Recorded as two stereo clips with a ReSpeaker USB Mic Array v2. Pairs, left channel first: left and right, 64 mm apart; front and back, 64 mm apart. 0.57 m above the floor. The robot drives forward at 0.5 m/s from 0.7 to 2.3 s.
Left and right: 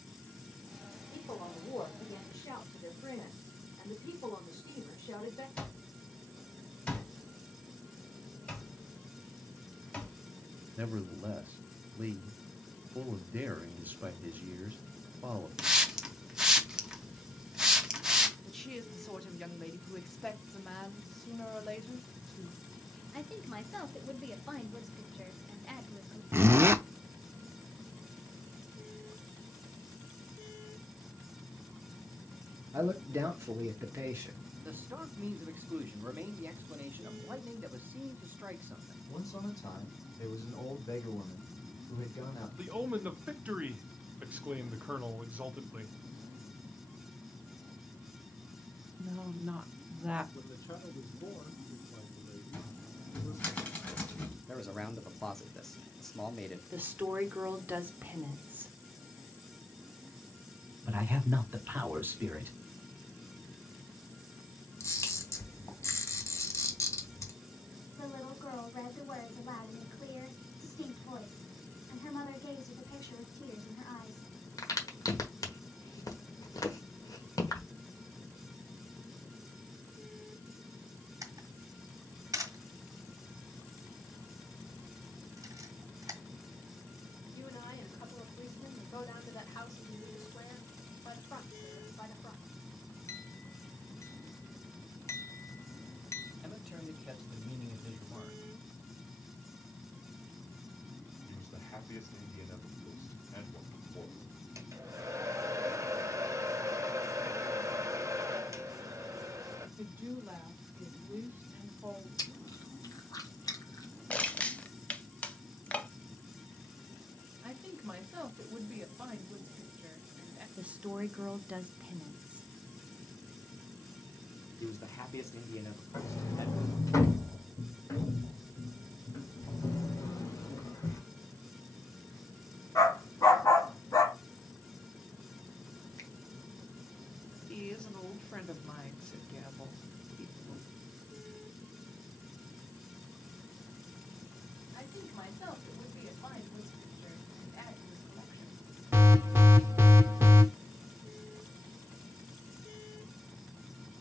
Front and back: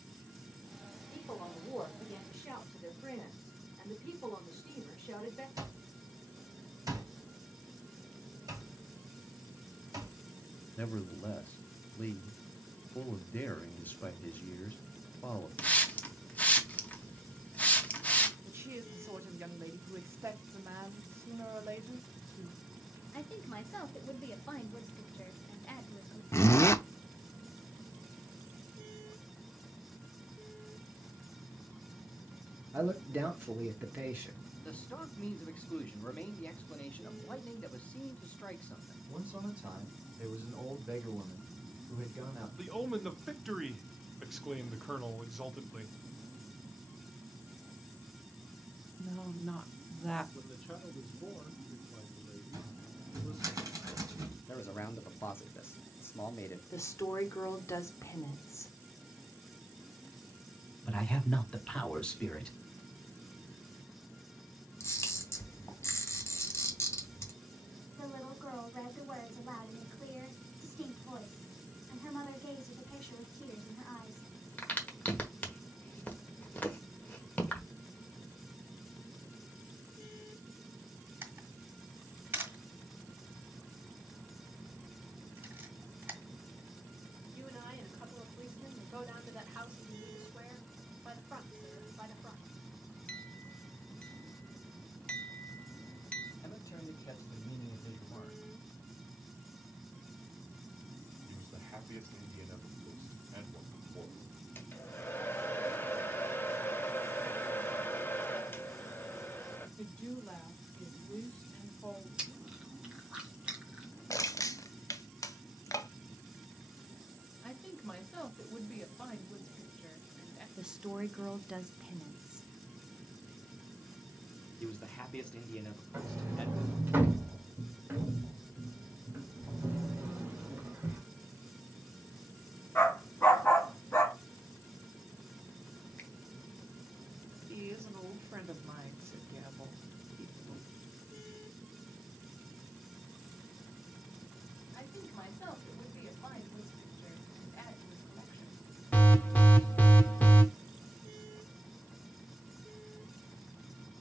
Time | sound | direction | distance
1.1 | a woman speaking | 75° left | 2.5 m
5.6 | an alarm clock | 160° left | 1.9 m
10.8 | a man speaking | 45° right | 0.8 m
15.6 | a hiss | 25° right | 0.7 m
18.4 | a woman speaking | 175° left | 0.9 m
23.1 | a woman speaking | straight ahead | 0.7 m
26.3 | a zipper | 40° right | 0.5 m
32.7 | a man speaking | 130° right | 0.8 m
34.6 | a man speaking | 55° right | 0.8 m
39.1 | a man speaking | 115° left | 1.9 m
42.6 | a man speaking | 100° right | 0.8 m
49.0 | a woman speaking | 70° right | 0.6 m
50.3 | a man speaking | 85° left | 1.1 m
52.5 | a cupboard door | 155° left | 2.5 m
54.5 | a man speaking | 5° left | 0.8 m
56.7 | a woman speaking | 35° right | 1.1 m
60.8 | a man speaking | 65° right | 1.1 m
64.8 | a camera shutter | 50° left | 1.6 m
68.0 | a woman speaking | 85° left | 3 m
74.6 | a crack | 65° left | 1.2 m
81.2 | a camera shutter | 125° right | 1.7 m
87.3 | a woman speaking | 110° left | 2 m
93.1 | a clink | 70° left | 0.8 m
96.4 | a man speaking | 5° right | 1.9 m
101.3 | a man speaking | 135° left | 2.5 m
104.5 | a hair dryer | 55° right | 0.7 m
109.8 | a woman speaking | 60° right | 1.3 m
112.2 | chewing | 105° left | 1.7 m
114.1 | crushing | 20° left | 0.6 m
117.4 | a woman speaking | 70° right | 0.9 m
120.5 | a woman speaking | 120° right | 0.6 m
124.6 | a man speaking | 70° left | 1.1 m
125.9 | a sliding door | 125° left | 1.2 m
132.8 | a dog barking | 60° left | 1.2 m
136.0 | a finger snap | 55° left | 0.9 m
137.5 | a woman speaking | 160° left | 1.1 m
140.4 | a whoosh | 145° left | 3 m
144.7 | a woman speaking | 60° left | 1.9 m
148.9 | an alarm | 55° right | 1.0 m